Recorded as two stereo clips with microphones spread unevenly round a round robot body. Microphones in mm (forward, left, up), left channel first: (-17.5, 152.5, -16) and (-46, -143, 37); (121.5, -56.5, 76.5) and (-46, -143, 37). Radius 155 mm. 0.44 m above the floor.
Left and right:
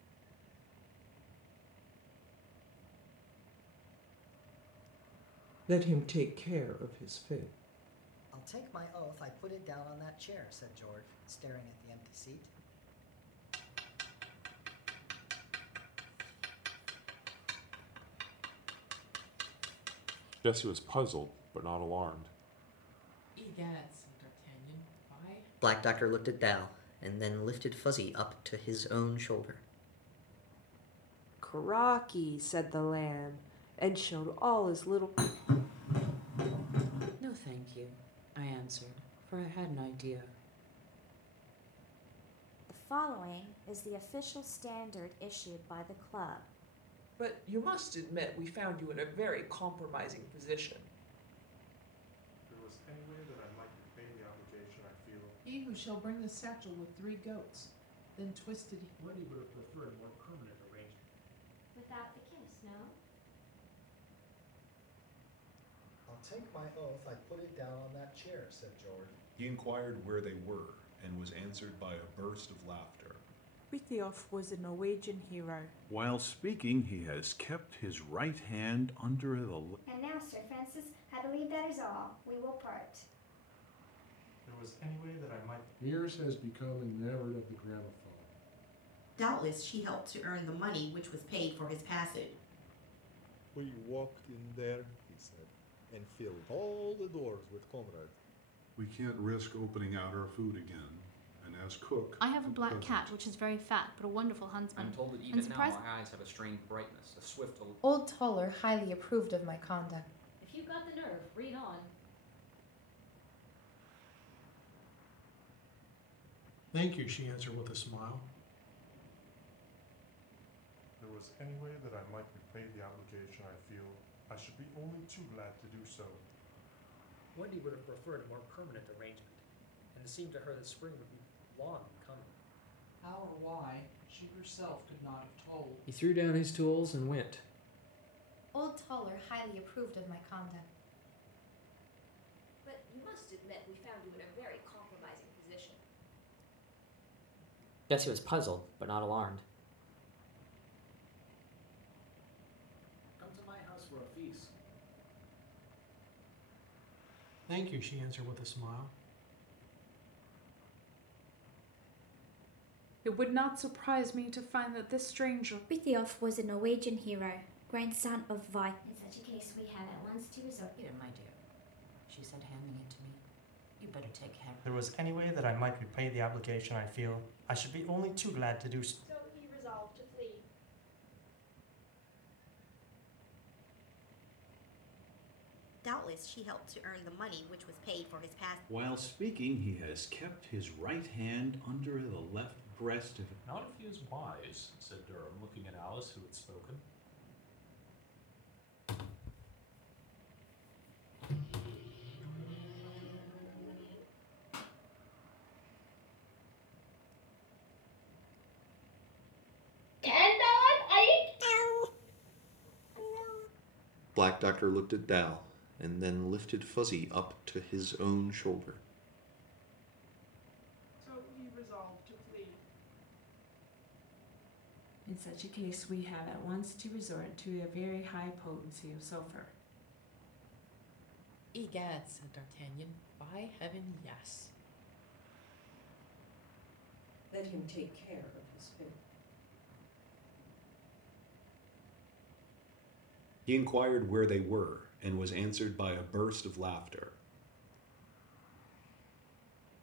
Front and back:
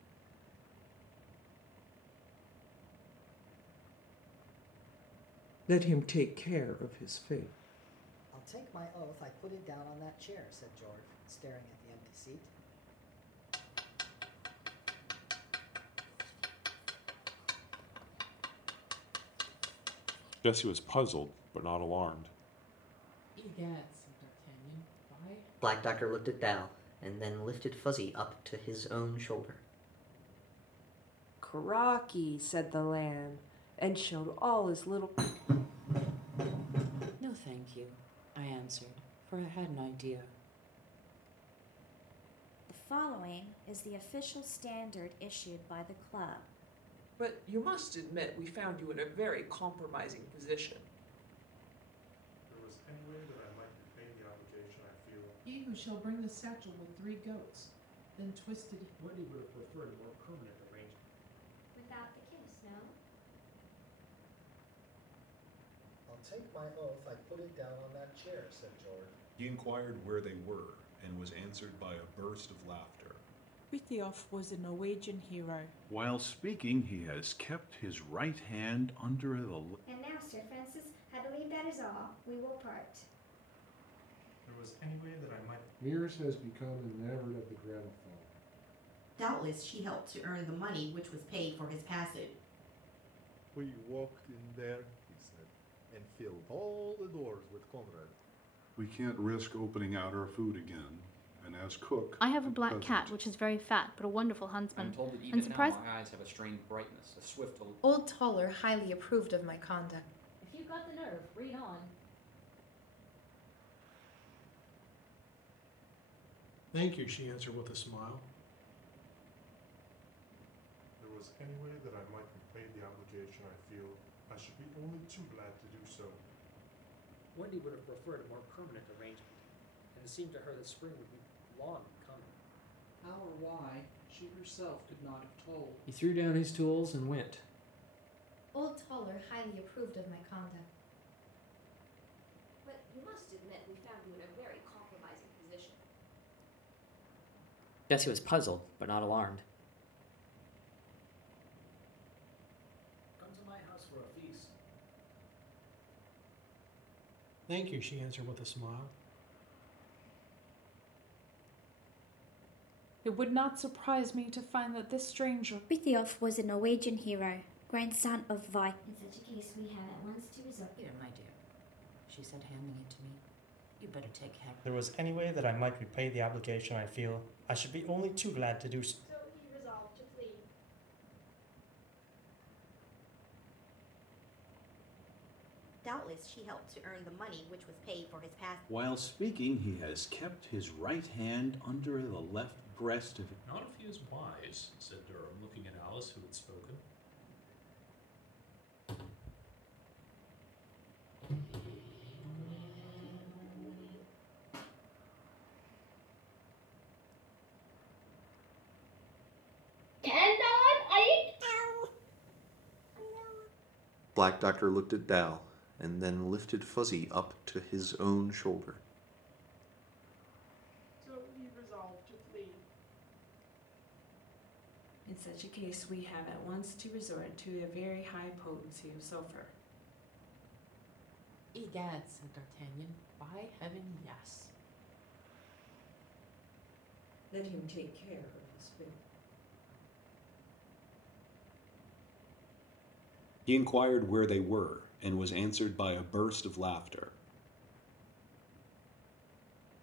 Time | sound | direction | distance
5.7 | a woman speaking | 20° right | 0.9 m
8.3 | a man speaking | 85° left | 1.7 m
13.5 | ticking | 45° right | 1.7 m
20.4 | a man speaking | 20° right | 0.7 m
23.4 | a woman speaking | 95° left | 5.5 m
25.6 | a man speaking | 120° left | 1.3 m
31.4 | a woman speaking | 90° left | 0.9 m
35.2 | a thud | 125° left | 6 m
37.2 | a woman speaking | 155° right | 1.4 m
42.7 | a woman speaking | 40° left | 1.0 m
47.2 | a woman speaking | 160° right | 2 m
52.5 | a man speaking | 35° left | 5.5 m
55.5 | a woman speaking | 165° left | 6 m
59.0 | a man speaking | 140° right | 3.5 m
61.8 | a woman speaking | 35° left | 3.5 m
66.1 | a man speaking | 155° left | 8.5 m
69.4 | a man speaking | 155° right | 2 m
73.7 | a woman speaking | 60° left | 0.9 m
75.9 | a man speaking | 130° left | 0.8 m
79.9 | a woman speaking | 75° left | 9.5 m
84.5 | a man speaking | 20° left | 4.5 m
85.8 | a man speaking | 130° left | 3.5 m
89.2 | a woman speaking | 140° left | 4 m
93.5 | a man speaking | 140° left | 1.1 m
98.8 | a man speaking | 105° right | 1.5 m
102.2 | a woman speaking | 65° right | 1.0 m
104.8 | a man speaking | 145° right | 1.8 m
107.8 | a woman speaking | 10° left | 1.5 m
110.4 | a woman speaking | 110° left | 2.0 m
116.7 | a man speaking | 45° left | 1.8 m
121.0 | a man speaking | 160° left | 2.5 m
127.3 | a man speaking | 55° left | 1.9 m
133.0 | a woman speaking | 70° left | 8 m
135.9 | a man speaking | 70° left | 0.9 m
138.5 | a woman speaking | 75° left | 2.5 m
142.7 | a woman speaking | 140° left | 7.5 m
147.9 | a man speaking | 15° right | 1.0 m
153.2 | a man speaking | 35° left | 6.5 m
157.5 | a man speaking | 115° right | 2 m
163.1 | a woman speaking | 150° right | 1.2 m
165.7 | a woman speaking | 25° right | 1.2 m
168.8 | a woman speaking | 80° left | 5 m
170.8 | a woman speaking | 135° right | 2.5 m
174.7 | a man speaking | 110° right | 1.9 m
179.0 | a woman speaking | 65° left | 9 m
185.8 | a woman speaking | 120° left | 1.4 m
188.7 | a man speaking | 35° right | 1.5 m
193.4 | a man speaking | 5° left | 3 m
198.9 | a cupboard door | 100° left | 0.8 m
201.3 | a microwave | 100° left | 1.5 m
204.5 | a pop | 105° left | 2 m
210.0 | a shout | 130° left | 7 m
211.4 | a cat meowing | 150° left | 0.6 m
214.2 | a man speaking | 150° right | 1.1 m
221.0 | a woman speaking | 120° left | 5.5 m
225.1 | a woman speaking | 35° left | 2.5 m
231.5 | a woman speaking | 140° left | 1.7 m
237.3 | a woman speaking | 75° left | 9 m
243.5 | a man speaking | 30° right | 1.2 m